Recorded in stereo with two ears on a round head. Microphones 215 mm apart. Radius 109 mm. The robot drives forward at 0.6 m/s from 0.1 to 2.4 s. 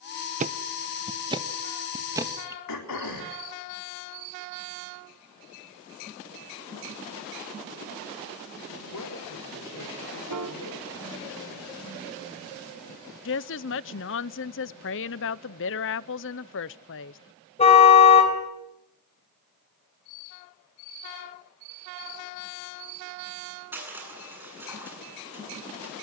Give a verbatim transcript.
Just as much nonsense as praying about the bitter apples in the first place.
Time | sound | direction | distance
0.4 | ticking | 30° right (ahead or behind) | 0.9 m
2.7 | throat clearing | 85° left | 4.5 m
8.7 | a woman speaking | 85° left | 4.5 m
10.3 | a piano | 65° right (ahead or behind) | 1.8 m
13.2 | a woman speaking | 50° left (ahead or behind) | 0.7 m
17.6 | a car horn | 25° left (ahead or behind) | 3 m
23.7 | crushing | 10° right (ahead or behind) | 9.5 m